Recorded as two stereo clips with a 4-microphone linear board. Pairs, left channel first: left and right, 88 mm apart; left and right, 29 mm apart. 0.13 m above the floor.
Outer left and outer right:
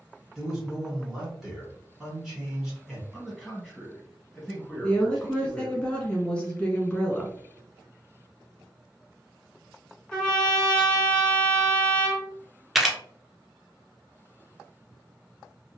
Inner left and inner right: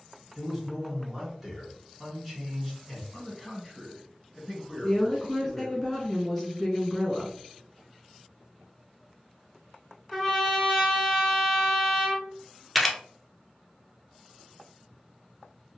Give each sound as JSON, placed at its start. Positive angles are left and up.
{"t": 0.3, "sound": "a man speaking", "side_deg": -5, "distance_m": 1.9}
{"t": 3.1, "sound": "a man speaking", "side_deg": 5, "distance_m": 1.9}
{"t": 4.8, "sound": "a woman speaking", "side_deg": 10, "distance_m": 1.1}
{"t": 10.1, "sound": "a trumpet", "side_deg": 10, "distance_m": 1.4}
{"t": 12.8, "sound": "a camera shutter", "side_deg": 0, "distance_m": 0.6}